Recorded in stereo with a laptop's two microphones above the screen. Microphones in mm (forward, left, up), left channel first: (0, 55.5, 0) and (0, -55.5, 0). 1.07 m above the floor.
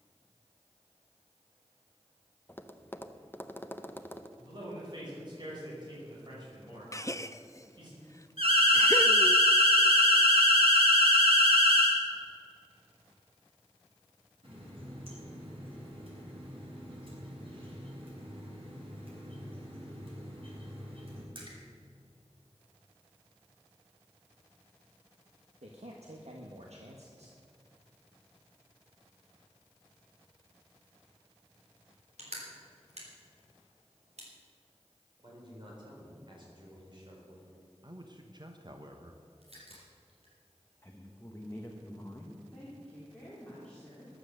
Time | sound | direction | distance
2.5 | tapping | 20° left (ahead or behind) | 0.6 m
4.4 | a man speaking | 40° right (ahead or behind) | 5.5 m
6.9 | a gasp | 25° left (ahead or behind) | 0.5 m
8.4 | an alarm | 55° right (ahead or behind) | 2 m
14.4 | a running tap | 55° right (ahead or behind) | 5.5 m
21.4 | a splash | 45° right (ahead or behind) | 3 m
25.6 | a man speaking | 75° right (ahead or behind) | 1.3 m
32.2 | crushing | 85° right | 3.5 m
35.2 | a man speaking | 45° right (ahead or behind) | 4 m
37.8 | a man speaking | 40° right (ahead or behind) | 1.0 m
39.4 | a crack | 65° right (ahead or behind) | 5 m
40.8 | a woman speaking | 25° left (ahead or behind) | 1.0 m
42.5 | a woman speaking | 10° left (ahead or behind) | 2.5 m